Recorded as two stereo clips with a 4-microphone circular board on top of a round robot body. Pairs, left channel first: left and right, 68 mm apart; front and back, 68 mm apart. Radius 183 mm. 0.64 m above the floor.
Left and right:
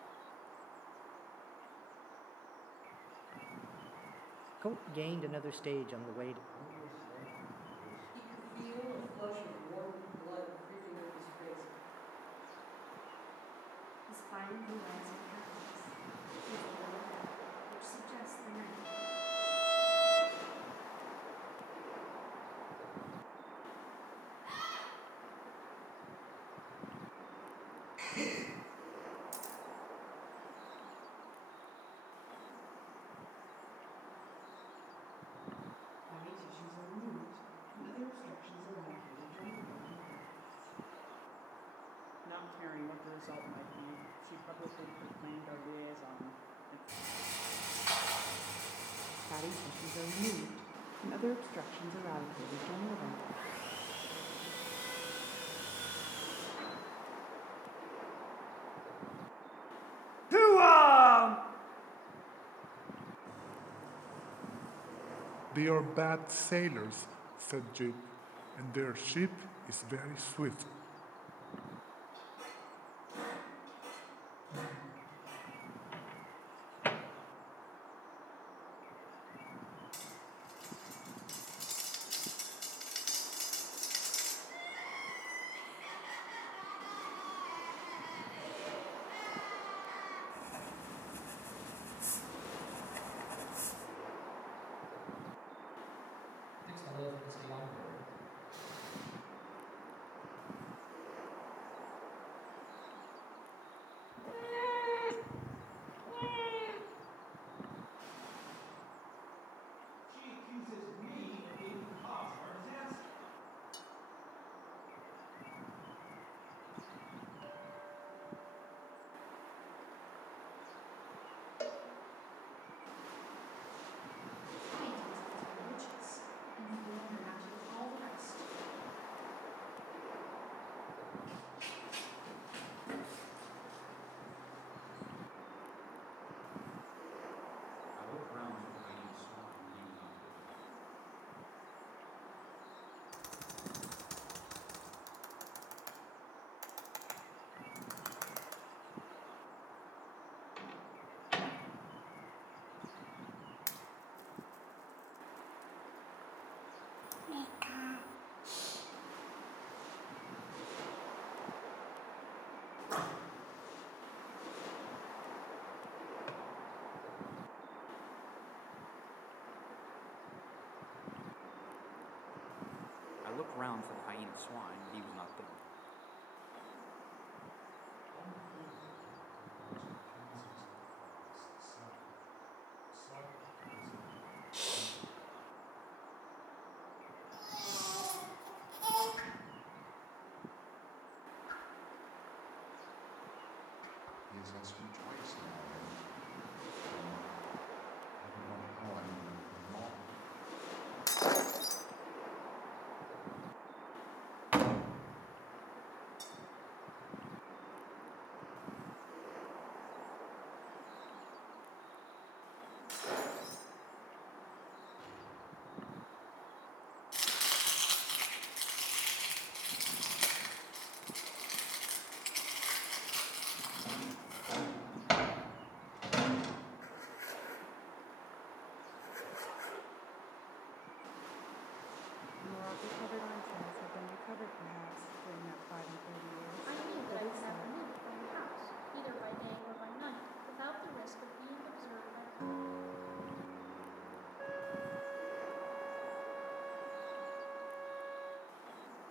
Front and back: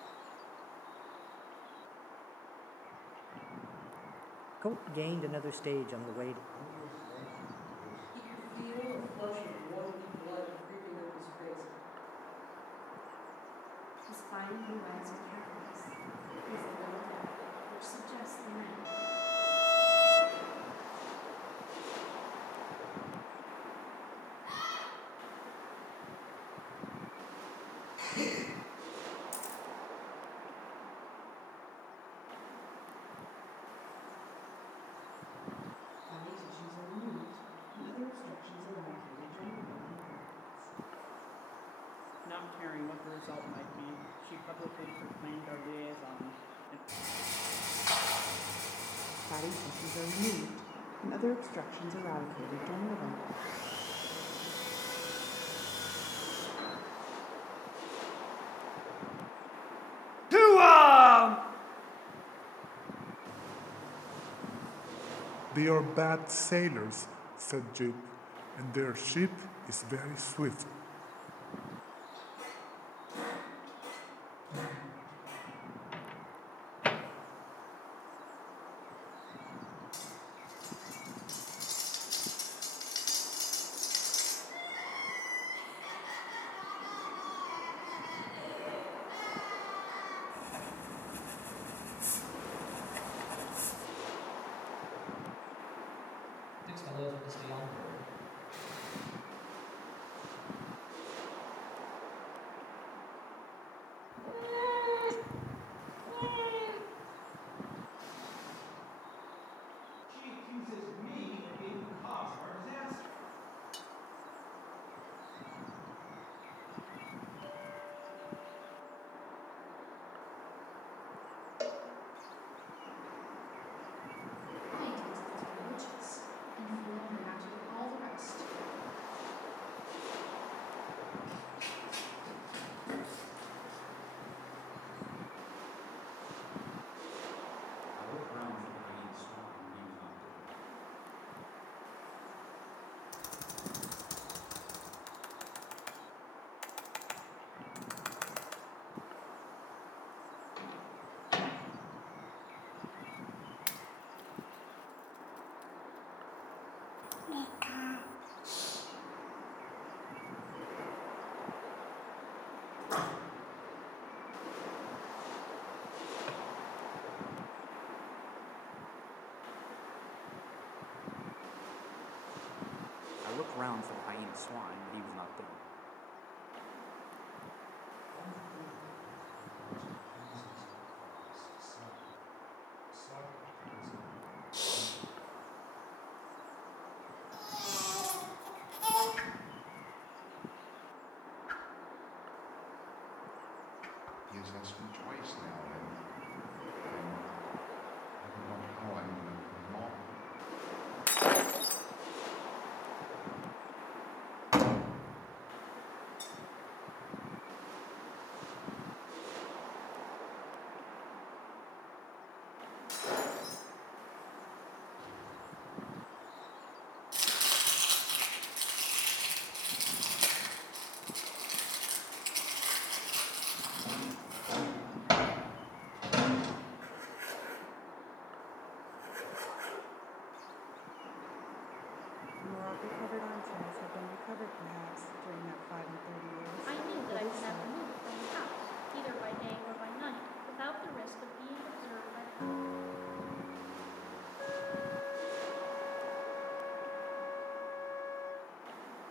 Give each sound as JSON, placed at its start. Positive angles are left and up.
{"t": 4.6, "sound": "a man speaking", "azimuth_deg": -150, "distance_m": 0.5}
{"t": 6.5, "sound": "a man speaking", "azimuth_deg": -55, "distance_m": 2.5}
{"t": 8.1, "sound": "a woman speaking", "azimuth_deg": -50, "distance_m": 6.5}
{"t": 14.1, "sound": "a woman speaking", "azimuth_deg": -40, "distance_m": 5.5}
{"t": 18.9, "sound": "a violin", "azimuth_deg": 20, "distance_m": 1.7}
{"t": 24.4, "sound": "a scream", "azimuth_deg": -35, "distance_m": 8.0}
{"t": 28.0, "sound": "a gasp", "azimuth_deg": -15, "distance_m": 7.0}
{"t": 29.3, "sound": "a camera shutter", "azimuth_deg": -50, "distance_m": 1.4}
{"t": 36.1, "sound": "a woman speaking", "azimuth_deg": -15, "distance_m": 8.0}
{"t": 42.2, "sound": "a man speaking", "azimuth_deg": -60, "distance_m": 1.0}
{"t": 46.9, "sound": "a rattle", "azimuth_deg": -45, "distance_m": 7.5}
{"t": 49.3, "sound": "a woman speaking", "azimuth_deg": -30, "distance_m": 1.1}
{"t": 53.3, "sound": "sawing", "azimuth_deg": -30, "distance_m": 3.5}
{"t": 56.6, "sound": "a piano", "azimuth_deg": -25, "distance_m": 6.5}
{"t": 60.3, "sound": "a shout", "azimuth_deg": 85, "distance_m": 0.9}
{"t": 63.2, "sound": "boiling", "azimuth_deg": -40, "distance_m": 7.0}
{"t": 65.5, "sound": "a man speaking", "azimuth_deg": -145, "distance_m": 0.7}
{"t": 72.1, "sound": "a squeak", "azimuth_deg": -45, "distance_m": 7.0}
{"t": 75.9, "sound": "a microwave", "azimuth_deg": 55, "distance_m": 0.9}
{"t": 79.9, "sound": "cutlery clinking", "azimuth_deg": 0, "distance_m": 2.5}
{"t": 84.5, "sound": "crying", "azimuth_deg": -15, "distance_m": 7.5}
{"t": 90.3, "sound": "writing", "azimuth_deg": 45, "distance_m": 1.8}
{"t": 96.7, "sound": "a man speaking", "azimuth_deg": -150, "distance_m": 4.5}
{"t": 98.5, "sound": "an explosion", "azimuth_deg": -90, "distance_m": 4.0}
{"t": 104.1, "sound": "a cat meowing", "azimuth_deg": 160, "distance_m": 0.5}
{"t": 108.0, "sound": "an explosion", "azimuth_deg": -35, "distance_m": 5.5}
{"t": 110.1, "sound": "a man speaking", "azimuth_deg": -40, "distance_m": 4.5}
{"t": 113.7, "sound": "cutlery clinking", "azimuth_deg": 90, "distance_m": 0.8}
{"t": 117.4, "sound": "a clink", "azimuth_deg": -165, "distance_m": 3.5}
{"t": 121.6, "sound": "a cowbell", "azimuth_deg": 140, "distance_m": 2.0}
{"t": 124.7, "sound": "a woman speaking", "azimuth_deg": -35, "distance_m": 6.5}
{"t": 131.3, "sound": "running footsteps", "azimuth_deg": -45, "distance_m": 7.0}
{"t": 138.0, "sound": "a man speaking", "azimuth_deg": -20, "distance_m": 8.5}
{"t": 143.1, "sound": "typing on a keyboard", "azimuth_deg": 10, "distance_m": 0.7}
{"t": 145.1, "sound": "typing on a keyboard", "azimuth_deg": -80, "distance_m": 1.4}
{"t": 150.6, "sound": "a microwave", "azimuth_deg": 5, "distance_m": 1.7}
{"t": 153.7, "sound": "a pop", "azimuth_deg": 110, "distance_m": 1.0}
{"t": 157.0, "sound": "a child speaking", "azimuth_deg": -45, "distance_m": 0.8}
{"t": 158.4, "sound": "breathing", "azimuth_deg": -40, "distance_m": 8.0}
{"t": 162.8, "sound": "a splash", "azimuth_deg": -45, "distance_m": 6.5}
{"t": 166.3, "sound": "a drawer", "azimuth_deg": 135, "distance_m": 0.9}
{"t": 173.2, "sound": "a man speaking", "azimuth_deg": 145, "distance_m": 0.7}
{"t": 178.1, "sound": "a man speaking", "azimuth_deg": -25, "distance_m": 7.5}
{"t": 184.5, "sound": "breathing", "azimuth_deg": -5, "distance_m": 1.4}
{"t": 187.3, "sound": "a baby crying", "azimuth_deg": -90, "distance_m": 2.5}
{"t": 189.2, "sound": "a whoosh", "azimuth_deg": 80, "distance_m": 0.5}
{"t": 194.3, "sound": "a man speaking", "azimuth_deg": -110, "distance_m": 2.5}
{"t": 201.1, "sound": "breaking glass", "azimuth_deg": 65, "distance_m": 0.7}
{"t": 204.5, "sound": "a door slam", "azimuth_deg": -150, "distance_m": 1.3}
{"t": 206.2, "sound": "cutlery clinking", "azimuth_deg": -60, "distance_m": 3.0}
{"t": 212.9, "sound": "breaking glass", "azimuth_deg": -25, "distance_m": 6.5}
{"t": 215.0, "sound": "an explosion", "azimuth_deg": -175, "distance_m": 1.5}
{"t": 217.1, "sound": "chopping", "azimuth_deg": 175, "distance_m": 1.2}
{"t": 223.8, "sound": "a drawer", "azimuth_deg": 180, "distance_m": 2.5}
{"t": 226.8, "sound": "a zipper", "azimuth_deg": 135, "distance_m": 3.0}
{"t": 232.4, "sound": "a woman speaking", "azimuth_deg": 140, "distance_m": 0.6}
{"t": 236.7, "sound": "a woman speaking", "azimuth_deg": -70, "distance_m": 1.7}
{"t": 242.4, "sound": "a guitar", "azimuth_deg": -45, "distance_m": 1.3}
{"t": 244.4, "sound": "a flute", "azimuth_deg": -15, "distance_m": 0.8}